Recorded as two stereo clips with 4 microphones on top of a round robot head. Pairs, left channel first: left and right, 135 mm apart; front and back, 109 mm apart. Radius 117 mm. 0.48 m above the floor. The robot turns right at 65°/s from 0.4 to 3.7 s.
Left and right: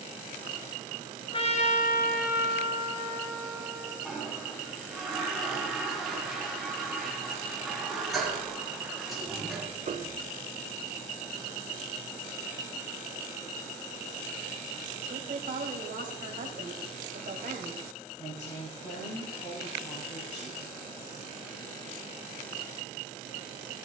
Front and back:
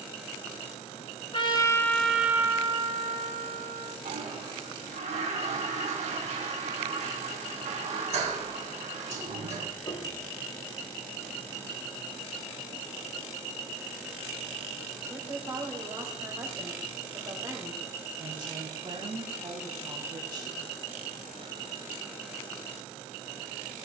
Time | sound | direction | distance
1.3 | a trumpet | 40° left | 2.5 m
4.0 | a toilet flushing | straight behind | 3 m
9.9 | a piano | 55° right | 1.0 m
15.0 | a woman speaking | 115° right | 3 m
18.2 | a woman speaking | 140° left | 4.5 m